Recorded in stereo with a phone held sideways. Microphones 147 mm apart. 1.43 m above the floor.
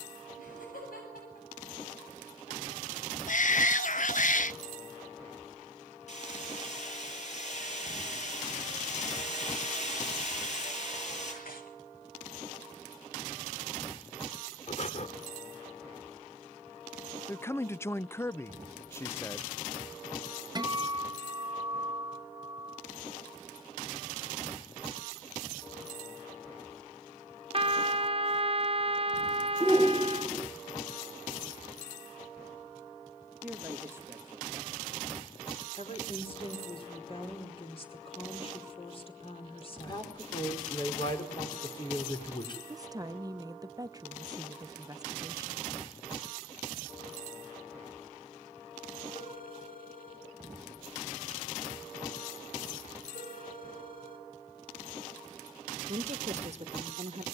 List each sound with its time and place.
0.4 s laughter: 70° left (ahead or behind), 9 m; by 3.0 s 80° left, 11.5 m
3.3 s a shout: 60° left (ahead or behind), 0.9 m
6.1 s hammering: 50° left (ahead or behind), 9.5 m
11.4 s tearing paper: 80° left, 4 m
14.7 s breathing: 50° left (ahead or behind), 1.9 m
17.3 s a man speaking: 15° left (ahead or behind), 0.5 m
20.6 s a guitar: 30° right (ahead or behind), 0.7 m
27.5 s a trumpet: 40° right (ahead or behind), 0.6 m
29.6 s a shout: 15° right (ahead or behind), 0.6 m
33.4 s a man speaking: 15° right (ahead or behind), 2.5 m
35.8 s a woman speaking: 40° left (ahead or behind), 4.5 m
39.8 s a woman speaking: 30° left (ahead or behind), 5 m
42.7 s a woman speaking: 25° right (ahead or behind), 1.0 m
49.1 s a phone ringing: 75° left (ahead or behind), 5 m
55.9 s a woman speaking: 50° right (ahead or behind), 1.7 m